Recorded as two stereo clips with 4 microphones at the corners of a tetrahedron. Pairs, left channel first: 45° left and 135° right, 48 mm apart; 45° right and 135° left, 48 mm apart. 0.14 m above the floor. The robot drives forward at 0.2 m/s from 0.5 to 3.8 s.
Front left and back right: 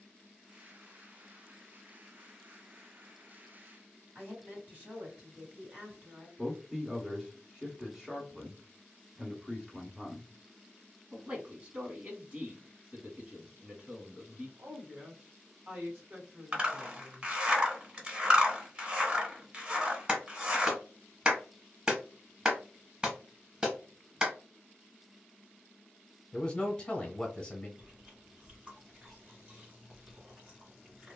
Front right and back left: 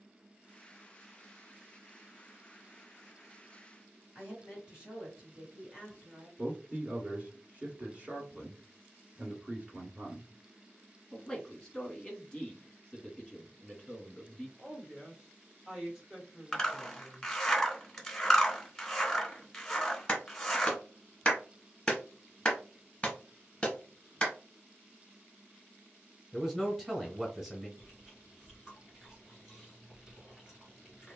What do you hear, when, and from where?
4.2 s a woman speaking: 160° right, 2 m
6.4 s a man speaking: 155° left, 1.2 m
11.1 s a man speaking: 100° right, 1.5 m
14.6 s a woman speaking: 160° right, 1.9 m
16.5 s a zipper: 115° right, 0.9 m
20.1 s a clap: 90° right, 0.9 m
26.3 s a man speaking: 70° left, 1.1 m
27.8 s chewing: 155° right, 1.8 m